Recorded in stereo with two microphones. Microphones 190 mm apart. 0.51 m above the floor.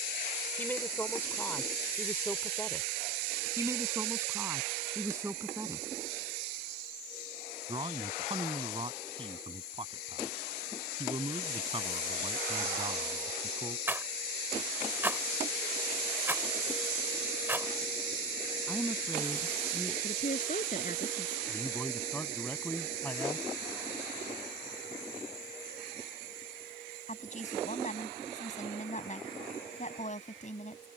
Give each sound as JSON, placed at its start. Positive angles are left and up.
{"t": 0.6, "sound": "a woman speaking", "side_deg": 10}
{"t": 3.6, "sound": "a woman speaking", "side_deg": -15}
{"t": 7.7, "sound": "a man speaking", "side_deg": -30}
{"t": 13.9, "sound": "a rattle", "side_deg": -10}
{"t": 18.7, "sound": "a woman speaking", "side_deg": 10}
{"t": 20.0, "sound": "a woman speaking", "side_deg": 50}
{"t": 21.5, "sound": "a man speaking", "side_deg": 10}
{"t": 27.1, "sound": "a woman speaking", "side_deg": 45}